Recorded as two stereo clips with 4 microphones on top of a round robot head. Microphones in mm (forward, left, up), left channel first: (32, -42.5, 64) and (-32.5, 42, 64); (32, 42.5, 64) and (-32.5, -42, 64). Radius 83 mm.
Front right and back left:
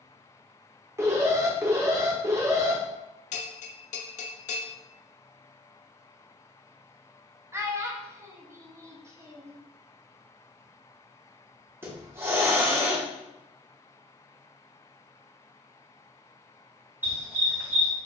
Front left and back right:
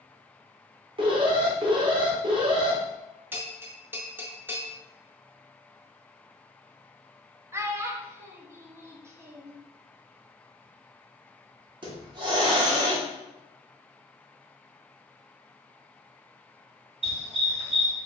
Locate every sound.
1.0 s an alarm: 170° right, 0.9 m
3.3 s a bell: 55° right, 0.8 m
7.5 s a child speaking: straight behind, 0.8 m
11.8 s a hiss: 165° right, 1.3 m
17.0 s a dog barking: 160° right, 1.9 m